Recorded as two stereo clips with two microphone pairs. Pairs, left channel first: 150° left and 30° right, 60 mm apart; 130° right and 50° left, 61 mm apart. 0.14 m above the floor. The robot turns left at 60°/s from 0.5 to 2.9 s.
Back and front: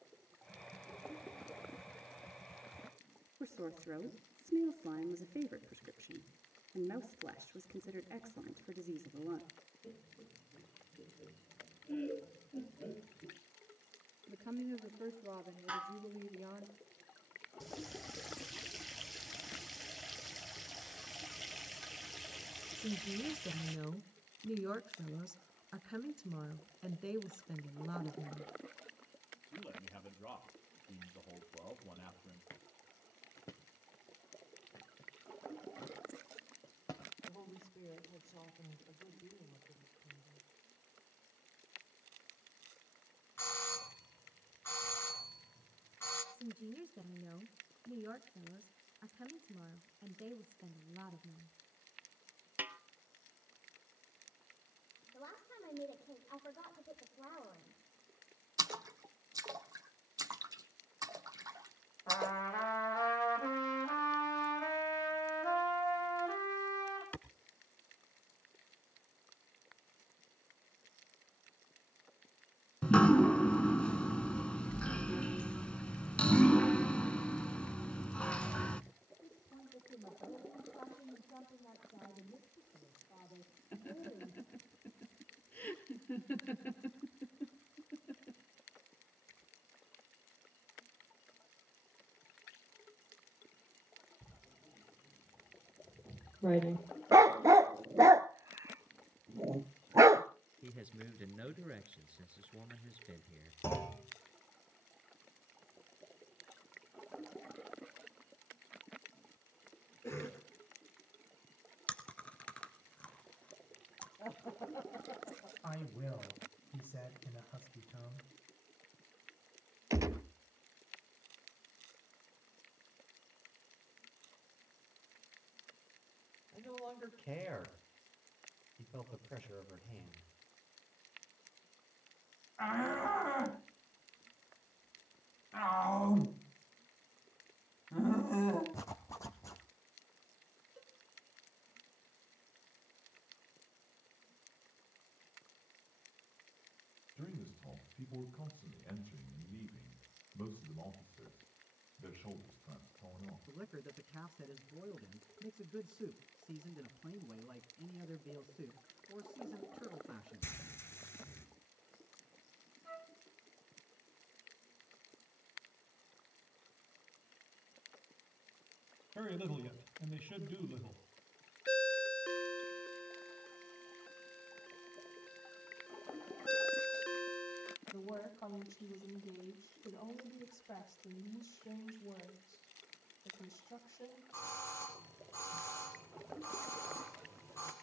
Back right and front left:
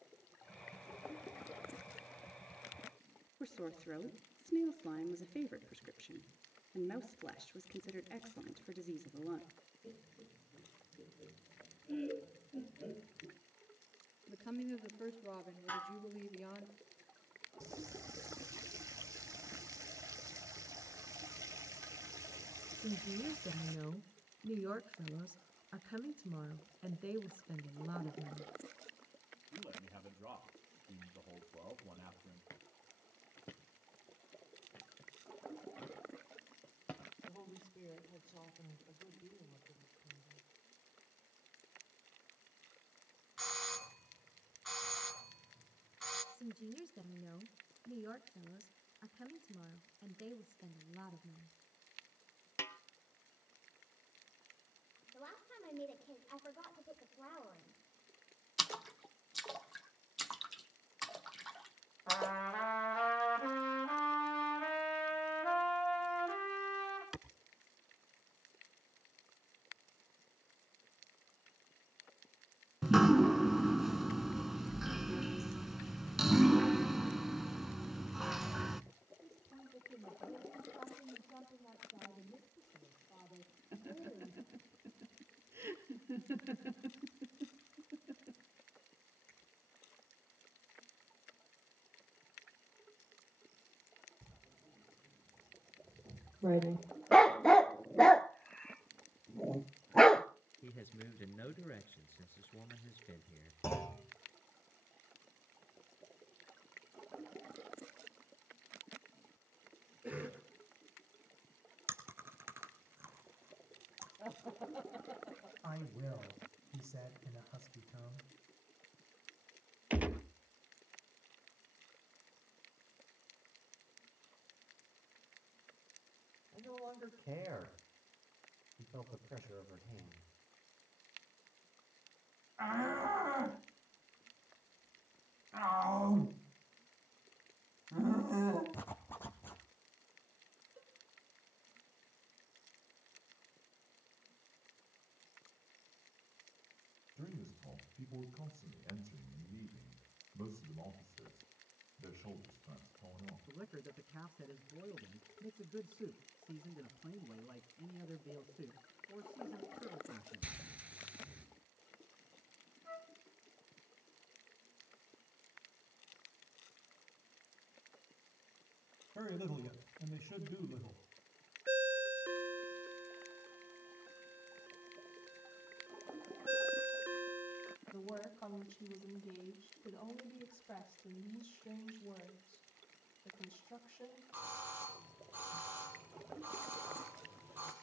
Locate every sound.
3.4 s a woman speaking: 50° right, 2.5 m
9.8 s laughter: 170° left, 1.2 m
14.3 s a woman speaking: 45° right, 2.5 m
15.7 s dishes clattering: 90° right, 1.1 m
17.6 s a running tap: 60° left, 1.6 m
22.8 s a woman speaking: 30° left, 1.1 m
29.5 s a man speaking: 90° left, 3.5 m
32.5 s footsteps: 160° right, 0.8 m; by 37.0 s 165° left, 3.5 m
37.3 s a woman speaking: 170° left, 4 m
43.4 s a doorbell: 150° left, 2.5 m
46.3 s a woman speaking: 10° right, 1.3 m
52.6 s a snare drum: 90° right, 0.6 m
55.1 s a woman speaking: 165° left, 4 m
58.6 s a splash: 40° right, 1.3 m
62.1 s a trumpet: 160° left, 6 m
67.1 s a clap: 130° left, 1.2 m
72.8 s dripping: 130° left, 0.6 m
79.2 s a woman speaking: 150° left, 4.5 m
83.7 s laughter: 90° left, 3 m
89.3 s a finger snap: 160° left, 5 m
94.2 s writing: 80° left, 4.5 m
97.1 s a dog barking: 55° right, 0.5 m
100.6 s a man speaking: 90° right, 1.6 m
103.6 s a clunk: 170° right, 4 m
110.0 s a cough: 115° left, 3 m
111.9 s chewing: 85° left, 1.0 m
114.2 s laughter: 120° left, 2.5 m
115.6 s a man speaking: 90° left, 6.5 m
119.9 s a gunshot: 15° right, 0.9 m
126.5 s a man speaking: 70° left, 3.5 m
132.6 s a shout: 100° left, 8.5 m
138.7 s a zipper: straight behind, 1.5 m
140.8 s a cowbell: 35° left, 1.7 m
147.2 s a man speaking: 90° left, 7.5 m
153.5 s a man speaking: 20° left, 1.4 m
160.4 s frying: 115° left, 1.2 m
162.8 s a flute: 45° left, 1.6 m
169.2 s a man speaking: 35° left, 4 m
171.7 s a ringtone: 80° left, 0.7 m
177.9 s a woman speaking: 165° left, 6.5 m
184.3 s a doorbell: 105° left, 5 m